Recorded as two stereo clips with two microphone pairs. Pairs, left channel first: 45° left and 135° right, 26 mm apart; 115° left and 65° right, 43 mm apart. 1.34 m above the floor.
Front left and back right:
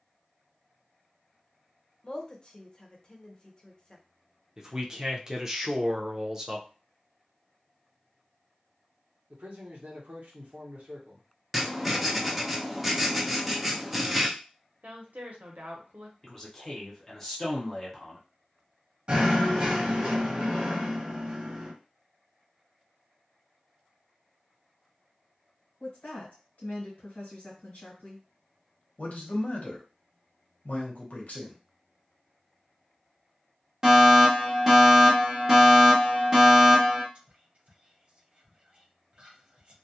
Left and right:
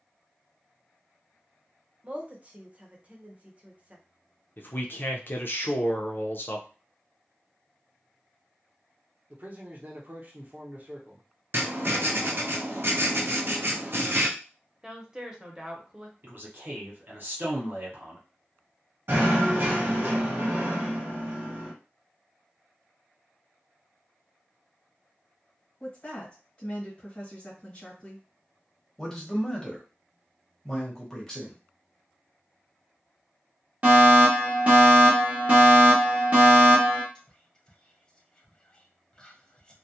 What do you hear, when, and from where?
2.0 s a woman speaking: 10° right, 0.7 m
4.6 s a man speaking: 155° left, 0.6 m
9.3 s a man speaking: 115° right, 0.7 m
11.5 s writing: 55° right, 0.5 m
14.8 s a woman speaking: 140° right, 0.8 m
16.2 s a man speaking: 25° right, 0.8 m
19.1 s knocking: 90° right, 0.9 m
25.8 s a woman speaking: 50° left, 1.1 m
29.0 s a man speaking: 35° left, 0.9 m
33.8 s a fire alarm: 80° right, 1.0 m
37.1 s whispering: straight behind, 0.7 m